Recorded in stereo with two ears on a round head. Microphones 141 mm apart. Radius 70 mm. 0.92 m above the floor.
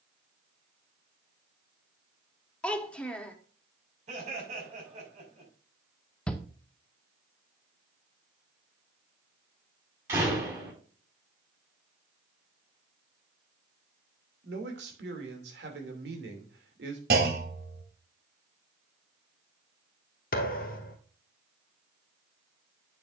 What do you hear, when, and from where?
2.6 s a child speaking: 10° left (ahead or behind), 1.3 m
4.1 s laughter: 50° right (ahead or behind), 5.5 m
6.3 s a shout: 5° left (ahead or behind), 0.7 m
10.1 s a door slam: 20° right (ahead or behind), 5.5 m
14.4 s a man speaking: 80° right, 3 m
17.1 s a clunk: 70° right (ahead or behind), 2.5 m
20.3 s a thud: 65° left (ahead or behind), 1.9 m